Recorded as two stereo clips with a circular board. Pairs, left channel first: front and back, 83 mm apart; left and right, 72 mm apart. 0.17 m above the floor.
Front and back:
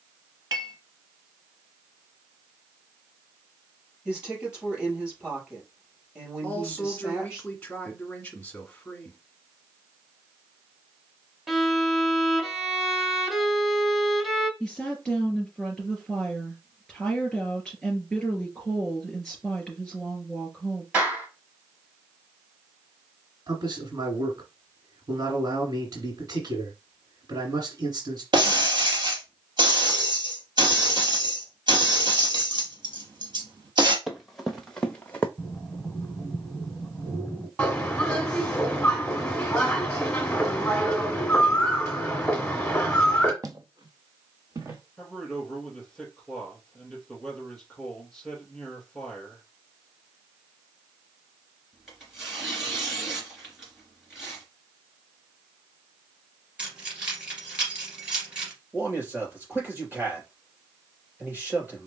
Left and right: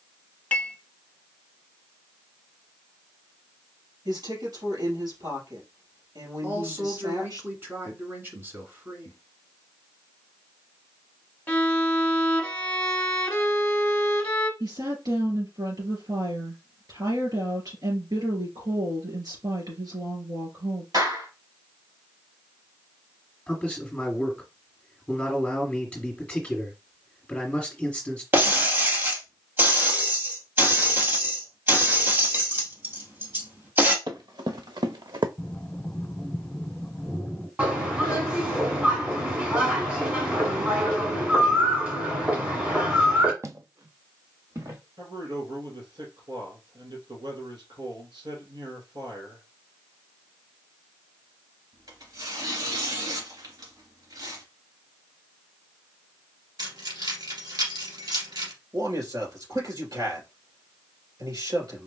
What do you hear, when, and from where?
0.5 s dishes clattering: 155° left, 1.3 m
4.0 s a woman speaking: 105° right, 3.5 m
6.4 s a man speaking: 60° right, 1.6 m
11.5 s a violin: 90° left, 0.8 m
14.6 s a woman speaking: 85° right, 3 m
20.9 s a clap: 105° right, 3 m
23.5 s a man speaking: 160° left, 1.7 m
28.3 s breaking glass: 150° right, 1.8 m
34.1 s running footsteps: 95° right, 1.4 m; by 35.3 s 65° right, 0.6 m
35.4 s breathing: 60° left, 1.0 m
37.6 s a bird: 55° right, 1.6 m
43.4 s footsteps: 135° right, 0.5 m; by 44.8 s 130° right, 1.7 m
45.0 s a man speaking: 90° right, 3.5 m
51.7 s tearing paper: 95° right, 2.5 m
56.6 s keys jangling: 105° right, 2.5 m
58.7 s a man speaking: 110° right, 3.5 m